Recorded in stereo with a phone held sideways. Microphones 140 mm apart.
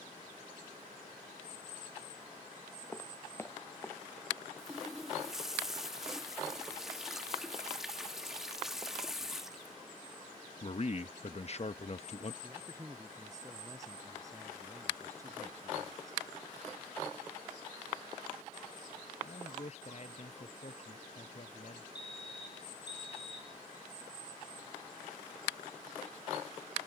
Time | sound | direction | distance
2.9 | footsteps | 15° left (ahead or behind) | ?
4.6 | a running tap | centre (ahead or behind) | ?
10.6 | a man speaking | 45° left (ahead or behind) | ?
12.4 | a man speaking | 20° right (ahead or behind) | ?
19.2 | a man speaking | 50° left (ahead or behind) | ?
21.9 | a fire alarm | 30° left (ahead or behind) | ?